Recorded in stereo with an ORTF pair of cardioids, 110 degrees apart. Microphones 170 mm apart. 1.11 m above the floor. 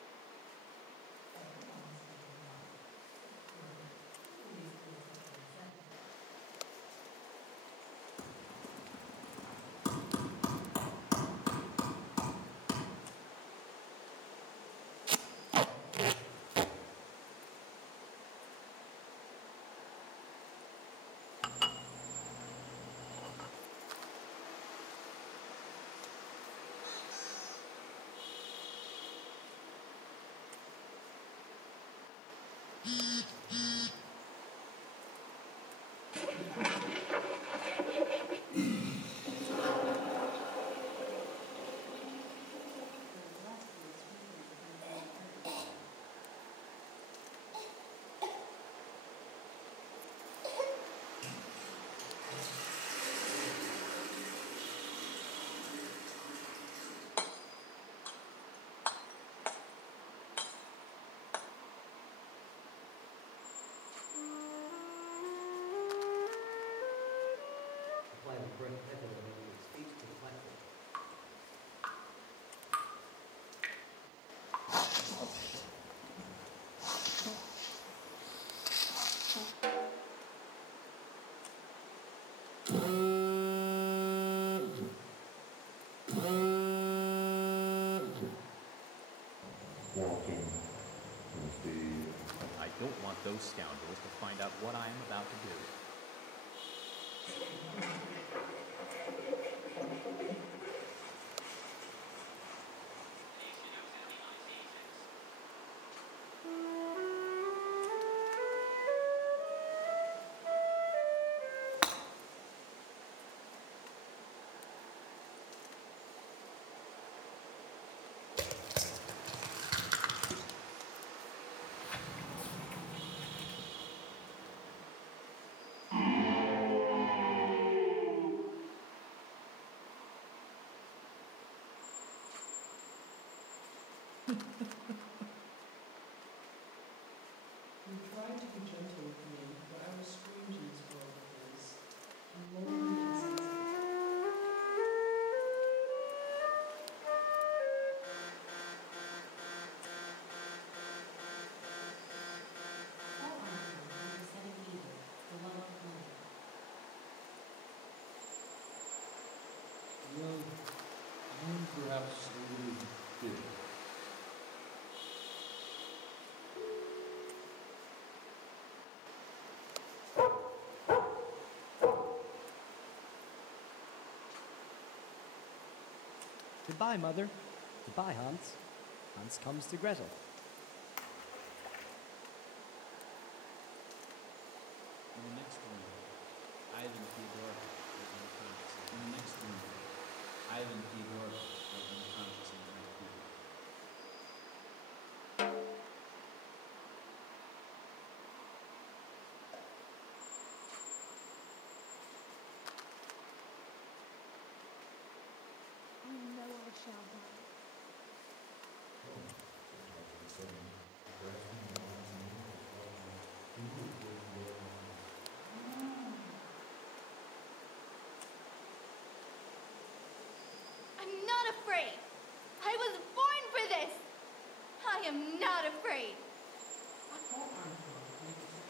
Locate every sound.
1.3 s a woman speaking: 25° left, 5.5 m
8.2 s typing on a keyboard: 20° left, 6 m
15.1 s tape being pulled: 30° right, 0.6 m
21.4 s dishes clattering: straight ahead, 0.6 m
26.8 s a squeak: 15° left, 1.0 m
32.8 s a phone buzzing: 30° left, 0.9 m
36.1 s dishes clattering: 5° right, 1.3 m
38.5 s a toilet flushing: 5° left, 6 m
43.1 s a woman speaking: 25° right, 3 m
44.8 s a cough: 25° right, 2 m
51.2 s a toilet flushing: 55° right, 4.5 m
57.2 s hammering: 10° left, 0.8 m
64.1 s a flute: 45° left, 0.5 m
68.1 s a man speaking: 60° right, 3.5 m
70.9 s dripping: 10° right, 1.7 m
74.7 s breathing: 20° left, 0.8 m
79.6 s a snare drum: 60° right, 1.9 m
82.7 s a phone buzzing: 30° right, 0.8 m
89.4 s footsteps: 15° right, 5.5 m
92.6 s a man speaking: 20° right, 0.9 m
97.2 s dishes clattering: 15° left, 3 m
103.3 s whispering: 30° right, 2.5 m
106.4 s a flute: 65° right, 1.5 m
111.8 s breaking glass: 5° right, 1.3 m
118.4 s tearing paper: 30° right, 1.8 m
120.3 s dishes clattering: 35° right, 1.6 m
121.6 s a sliding door: 10° left, 0.9 m
125.9 s a scream: 45° right, 8.5 m
134.3 s a giggle: 40° right, 1.1 m
137.8 s a woman speaking: 35° right, 8.5 m
142.7 s a flute: 65° left, 1.0 m
148.0 s an alarm: 10° left, 4.5 m
153.2 s a woman speaking: 40° right, 7.5 m
160.0 s a man speaking: 40° right, 2 m
166.6 s a ringtone: 70° left, 3 m
170.2 s a dog barking: 60° left, 2.0 m
176.7 s a man speaking: 50° left, 0.5 m
181.0 s a splash: 45° left, 1.4 m
185.2 s a man speaking: 45° right, 1.4 m
188.9 s a man speaking: 45° right, 2.5 m
195.4 s a snare drum: 50° left, 0.5 m
199.5 s a cowbell: 20° left, 3.5 m
206.0 s a woman speaking: 25° left, 1.1 m
209.0 s a man speaking: 40° right, 3.5 m
215.3 s a blender: 50° right, 3 m
221.0 s a shout: 5° left, 1.3 m
227.3 s a woman speaking: 5° left, 5.5 m